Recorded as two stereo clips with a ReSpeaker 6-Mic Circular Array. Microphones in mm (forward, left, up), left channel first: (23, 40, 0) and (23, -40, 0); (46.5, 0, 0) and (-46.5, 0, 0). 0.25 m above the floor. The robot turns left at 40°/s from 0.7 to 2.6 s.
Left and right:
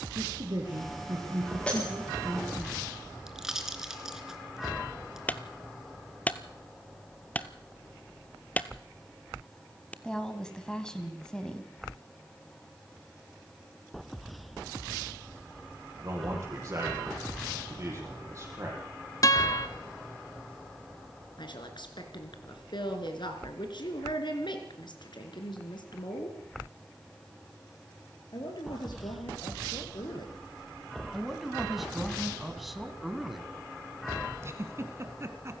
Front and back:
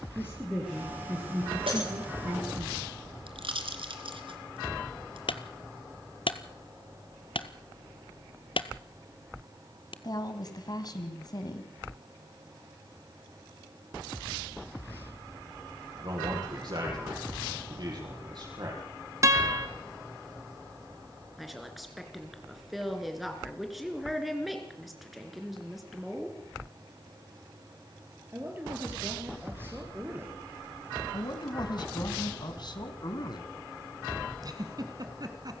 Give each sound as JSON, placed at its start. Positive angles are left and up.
{"t": 0.1, "sound": "a man speaking", "azimuth_deg": -100, "distance_m": 5.0}
{"t": 1.7, "sound": "breaking glass", "azimuth_deg": 170, "distance_m": 9.5}
{"t": 3.3, "sound": "a pop", "azimuth_deg": -175, "distance_m": 2.5}
{"t": 5.3, "sound": "a clunk", "azimuth_deg": 20, "distance_m": 0.9}
{"t": 10.0, "sound": "a woman speaking", "azimuth_deg": 15, "distance_m": 2.0}
{"t": 16.0, "sound": "a man speaking", "azimuth_deg": -145, "distance_m": 9.0}
{"t": 19.2, "sound": "a guitar", "azimuth_deg": 130, "distance_m": 1.2}
{"t": 21.4, "sound": "a woman speaking", "azimuth_deg": 90, "distance_m": 3.5}
{"t": 28.3, "sound": "a man speaking", "azimuth_deg": 115, "distance_m": 5.0}
{"t": 31.1, "sound": "a man speaking", "azimuth_deg": 0, "distance_m": 2.5}
{"t": 34.4, "sound": "a giggle", "azimuth_deg": -140, "distance_m": 1.8}